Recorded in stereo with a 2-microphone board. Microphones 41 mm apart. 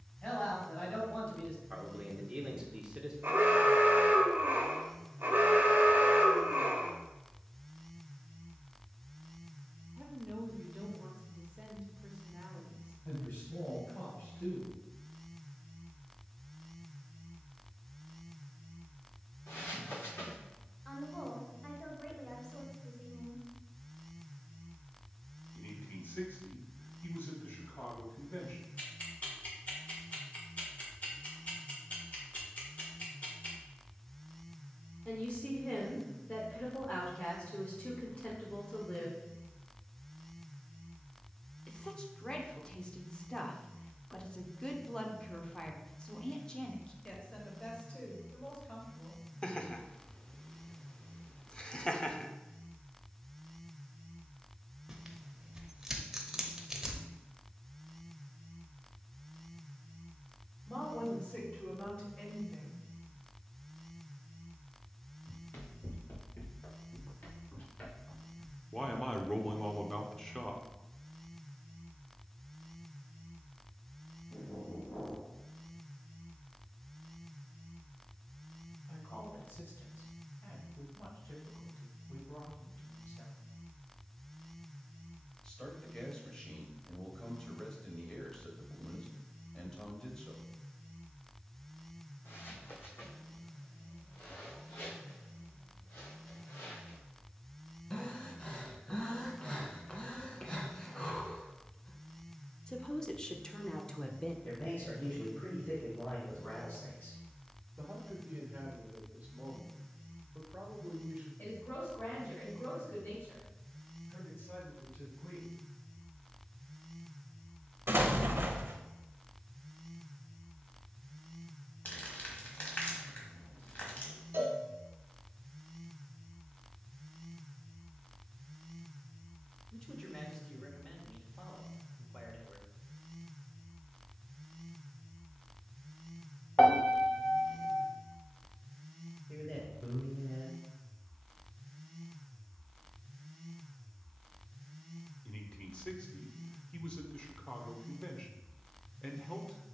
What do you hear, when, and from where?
0.2 s a man speaking: 30° left (ahead or behind), 3 m
1.7 s a man speaking: 20° right (ahead or behind), 0.8 m
3.2 s an alarm: 60° right (ahead or behind), 1.3 m
10.0 s a woman speaking: 25° right (ahead or behind), 1.0 m
13.1 s a man speaking: 70° left (ahead or behind), 2 m
19.5 s footsteps: 85° left, 3 m
20.9 s a woman speaking: 10° left (ahead or behind), 1.7 m
25.6 s a man speaking: 60° left (ahead or behind), 2 m
28.8 s ticking: 40° left (ahead or behind), 1.7 m
35.0 s a woman speaking: 30° left (ahead or behind), 1.3 m
41.7 s a woman speaking: 20° left (ahead or behind), 0.9 m
47.0 s a woman speaking: 30° left (ahead or behind), 1.8 m
49.4 s laughter: 25° left (ahead or behind), 0.8 m
54.9 s tearing paper: 10° right (ahead or behind), 0.9 m
60.7 s a woman speaking: 25° left (ahead or behind), 2.5 m
65.3 s running footsteps: 75° left (ahead or behind), 1.7 m; by 68.6 s 40° left (ahead or behind), 3 m
68.7 s a man speaking: 10° left (ahead or behind), 0.8 m
74.3 s knocking: 60° left (ahead or behind), 2.5 m
78.9 s a woman speaking: 65° left (ahead or behind), 2.5 m
85.4 s a man speaking: 20° left (ahead or behind), 1.7 m
92.2 s footsteps: 75° left (ahead or behind), 1.3 m; by 97.0 s 85° left, 4.5 m
97.9 s breathing: 25° left (ahead or behind), 1.4 m
102.7 s a woman speaking: 20° left (ahead or behind), 0.7 m
104.4 s a man speaking: 55° left (ahead or behind), 2.5 m
107.8 s a man speaking: 40° right (ahead or behind), 1.2 m
111.4 s a woman speaking: 65° left (ahead or behind), 3 m
114.1 s a man speaking: 70° left (ahead or behind), 2.5 m
117.9 s an explosion: 75° right (ahead or behind), 0.7 m
121.8 s crumpling: 50° left (ahead or behind), 1.7 m
124.3 s a cowbell: 75° right (ahead or behind), 1.6 m
129.7 s a man speaking: 20° left (ahead or behind), 1.3 m
136.6 s a piano: 30° left (ahead or behind), 0.8 m
139.3 s a man speaking: 15° left (ahead or behind), 1.6 m
145.2 s a man speaking: 25° left (ahead or behind), 1.0 m